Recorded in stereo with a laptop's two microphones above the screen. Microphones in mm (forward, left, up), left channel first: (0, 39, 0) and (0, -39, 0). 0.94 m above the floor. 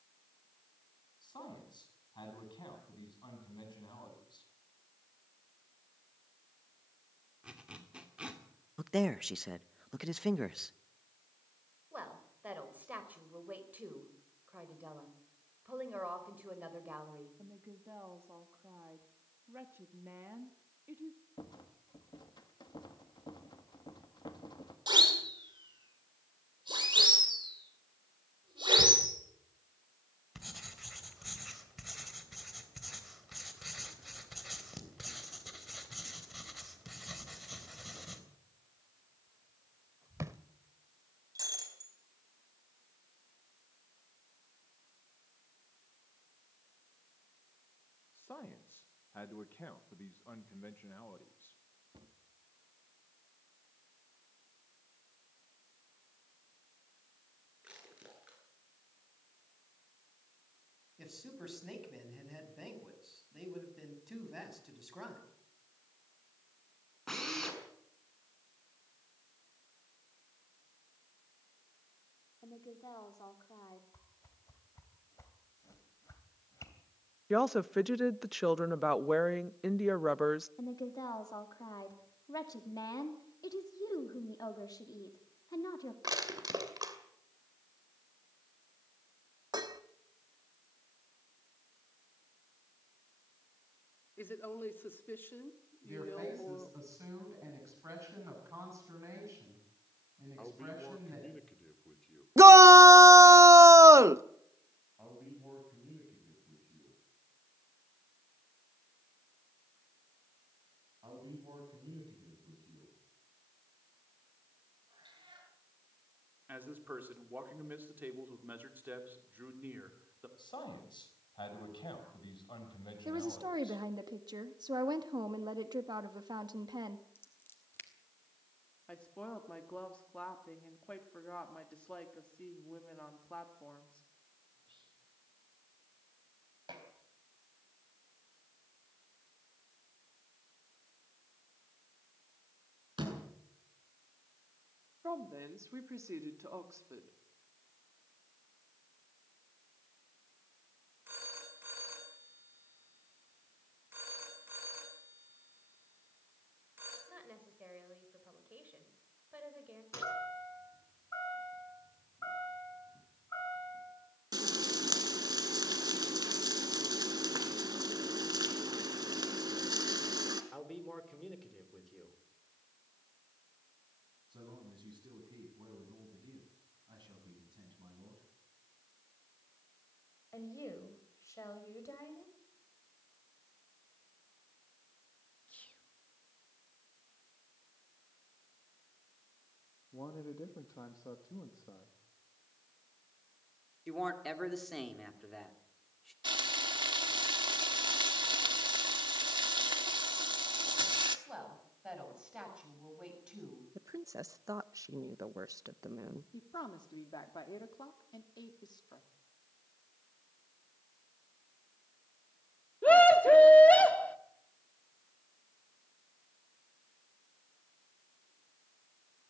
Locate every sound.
1.2 s a man speaking: 70° left (ahead or behind), 6.5 m
7.4 s a zipper: 15° right (ahead or behind), 3 m
8.8 s a man speaking: 5° right (ahead or behind), 0.6 m
11.9 s a woman speaking: 20° right (ahead or behind), 4.5 m
17.4 s a woman speaking: 30° right (ahead or behind), 1.3 m
21.4 s a rattle: 65° left (ahead or behind), 1.8 m
24.9 s a siren: 70° right (ahead or behind), 4 m; by 29.1 s 80° right, 6 m
30.4 s writing: centre (ahead or behind), 3.5 m
37.2 s a thud: 40° right (ahead or behind), 0.9 m
41.4 s breaking glass: 50° right (ahead or behind), 4.5 m
48.1 s a man speaking: 25° left (ahead or behind), 1.0 m
51.9 s a cupboard door: 75° right (ahead or behind), 1.1 m
57.6 s crushing: 15° right (ahead or behind), 8 m
61.0 s a man speaking: 5° right (ahead or behind), 7 m
67.1 s a drill: 5° left (ahead or behind), 6 m
72.4 s a woman speaking: 55° left (ahead or behind), 1.9 m
73.9 s a whoosh: 40° left (ahead or behind), 2.5 m
77.3 s a woman speaking: 5° right (ahead or behind), 0.5 m
80.6 s a woman speaking: 50° left (ahead or behind), 2 m
86.0 s crushing: 55° right (ahead or behind), 2.0 m
89.5 s dishes clattering: 60° right (ahead or behind), 1.0 m
94.2 s a woman speaking: 25° left (ahead or behind), 2 m
95.8 s a woman speaking: 40° right (ahead or behind), 7.5 m
100.4 s a man speaking: 5° left (ahead or behind), 2 m
102.4 s a shout: 40° right (ahead or behind), 0.7 m
105.0 s a man speaking: 15° right (ahead or behind), 7 m
111.0 s a man speaking: 70° right (ahead or behind), 7.5 m
114.9 s a cat meowing: 85° right, 5 m
116.5 s a man speaking: 25° right (ahead or behind), 2 m
120.4 s a man speaking: 80° left, 5 m
123.0 s a woman speaking: 60° right (ahead or behind), 1.5 m
127.2 s scissors: 25° left (ahead or behind), 1.8 m
128.9 s a woman speaking: 15° left (ahead or behind), 1.3 m
134.6 s whispering: 80° right, 4.5 m
136.7 s dishes clattering: 75° right (ahead or behind), 4 m
143.0 s a door slam: 80° right, 8.5 m
145.0 s a woman speaking: 40° right (ahead or behind), 2.5 m
151.1 s a phone ringing: 30° right (ahead or behind), 6.5 m
157.1 s a woman speaking: 20° right (ahead or behind), 4.5 m
159.9 s a chime: 35° left (ahead or behind), 9.5 m
164.3 s frying: 60° right (ahead or behind), 1.9 m
170.5 s a man speaking: 5° left (ahead or behind), 4 m
174.3 s a man speaking: 80° right, 7 m
180.3 s a woman speaking: 40° left (ahead or behind), 5 m
185.5 s whispering: 20° left (ahead or behind), 0.9 m
189.9 s a man speaking: 45° left (ahead or behind), 1.8 m
193.9 s a man speaking: 5° left (ahead or behind), 1.9 m
196.2 s frying: 85° right, 1.2 m
201.3 s a woman speaking: 10° right (ahead or behind), 6 m
203.8 s a woman speaking: 45° right (ahead or behind), 0.6 m
206.3 s a woman speaking: 65° left (ahead or behind), 2 m
212.8 s a scream: 20° left (ahead or behind), 2 m